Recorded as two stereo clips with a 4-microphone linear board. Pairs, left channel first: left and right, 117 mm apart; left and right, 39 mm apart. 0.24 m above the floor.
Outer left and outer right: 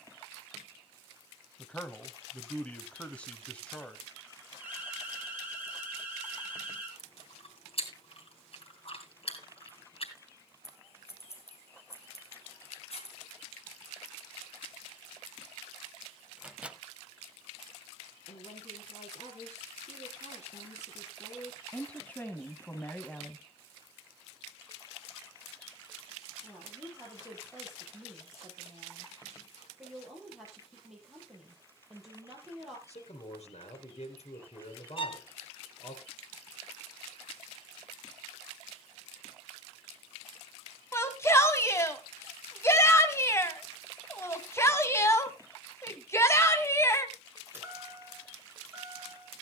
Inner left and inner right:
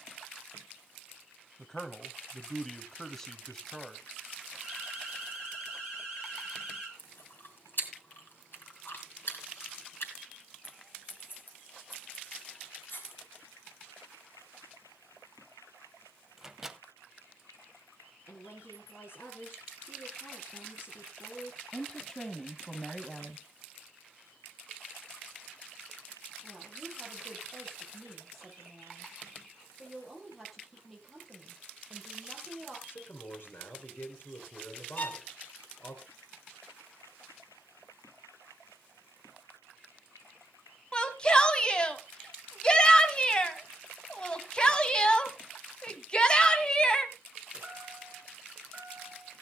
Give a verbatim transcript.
the colonel the duty of courtesy discharged. And when he was like others, he required them to be bold. Enter training for Mary Ellie. Well, you have a good place with me, said the man. For you'll only have to keep me company and do nothing at all. Sycamores now begin to appear in the body. I'll... We'll kill you! Get out here! We'll kill you! Get out here!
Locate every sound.
1.6 s a man speaking: 10° left (ahead or behind), 1.2 m
4.6 s an alarm: 15° right (ahead or behind), 6.5 m
7.0 s chewing: 55° left (ahead or behind), 3.5 m
10.6 s scissors: 60° left (ahead or behind), 2.5 m
16.4 s a microwave: 10° right (ahead or behind), 0.8 m
18.3 s a woman speaking: 70° left (ahead or behind), 3.5 m
21.7 s a woman speaking: 10° left (ahead or behind), 1.3 m
26.4 s a woman speaking: centre (ahead or behind), 6 m
32.9 s a man speaking: 65° left (ahead or behind), 3.5 m
35.0 s a violin: 45° left (ahead or behind), 1.1 m
40.9 s a shout: 25° left (ahead or behind), 1.4 m
47.5 s a chime: 20° right (ahead or behind), 3 m